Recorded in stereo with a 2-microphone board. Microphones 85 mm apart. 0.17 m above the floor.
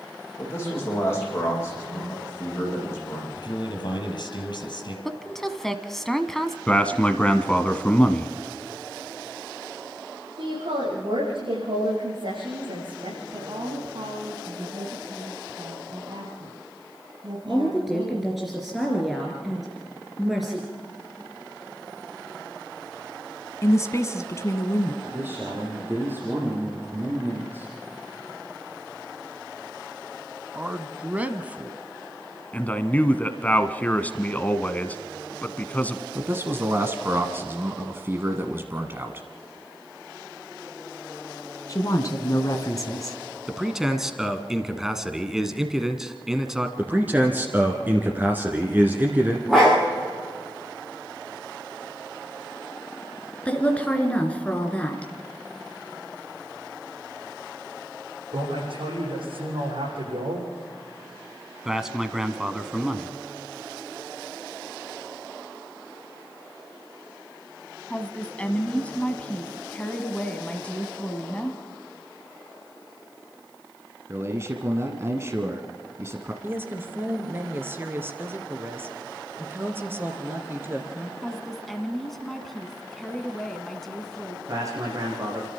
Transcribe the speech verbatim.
But this was the last of our offices fever that was born. Julie Devine and a steamer says steak. Book until thick, starring concept. To ask my grandfather for money. Do you call it work to get hold of concessions and spec for all the power of the independent and only the Duke and Duchess of Snarleyow and Mercy. In the spaces between the women. This shadow, there is one with many minutes. Are dreadful. And I knew that thou hearest me always, but because of... But this was the last paroxysm of a fever that was burnt out. She wanted no references. The pretense of incapacity is impudent in its... The pretense of incapacity is impudent... But it looked hard enough for all that. Well, I tell you that soon I'll have to go? To ask my grandfather for money. Has this enemy to my peace carried away my dear Florina? Your ladyship will not, I am sure, be surprised. He has confirmed many a serious physical risk and counts himself lucky to have come. Has this enemy to my peace carried away my dear Florina? To ask my grandfather.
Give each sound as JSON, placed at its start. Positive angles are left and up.
{"t": 0.4, "sound": "a man speaking", "side_deg": 25, "distance_m": 9.5}
{"t": 3.4, "sound": "a man speaking", "side_deg": 60, "distance_m": 5.0}
{"t": 5.0, "sound": "a woman speaking", "side_deg": 5, "distance_m": 1.0}
{"t": 6.7, "sound": "a man speaking", "side_deg": 15, "distance_m": 1.1}
{"t": 10.4, "sound": "a woman speaking", "side_deg": -65, "distance_m": 7.0}
{"t": 13.3, "sound": "a woman speaking", "side_deg": -55, "distance_m": 4.5}
{"t": 17.5, "sound": "a woman speaking", "side_deg": 0, "distance_m": 2.5}
{"t": 23.6, "sound": "a woman speaking", "side_deg": 35, "distance_m": 1.4}
{"t": 25.0, "sound": "a man speaking", "side_deg": -20, "distance_m": 5.5}
{"t": 30.5, "sound": "a man speaking", "side_deg": -15, "distance_m": 1.0}
{"t": 32.5, "sound": "a man speaking", "side_deg": 20, "distance_m": 1.2}
{"t": 36.1, "sound": "a man speaking", "side_deg": -25, "distance_m": 1.3}
{"t": 41.7, "sound": "a woman speaking", "side_deg": 40, "distance_m": 2.0}
{"t": 43.5, "sound": "a man speaking", "side_deg": -5, "distance_m": 1.4}
{"t": 46.8, "sound": "a man speaking", "side_deg": -20, "distance_m": 1.9}
{"t": 49.5, "sound": "a dog barking", "side_deg": -5, "distance_m": 8.5}
{"t": 53.5, "sound": "a woman speaking", "side_deg": 15, "distance_m": 3.0}
{"t": 58.3, "sound": "a man speaking", "side_deg": -80, "distance_m": 9.0}
{"t": 61.6, "sound": "a man speaking", "side_deg": -5, "distance_m": 1.2}
{"t": 67.9, "sound": "a woman speaking", "side_deg": 15, "distance_m": 1.4}
{"t": 74.1, "sound": "a man speaking", "side_deg": -30, "distance_m": 1.4}
{"t": 76.4, "sound": "a woman speaking", "side_deg": -25, "distance_m": 2.5}
{"t": 81.2, "sound": "a woman speaking", "side_deg": 5, "distance_m": 1.8}
{"t": 84.5, "sound": "a man speaking", "side_deg": -40, "distance_m": 9.0}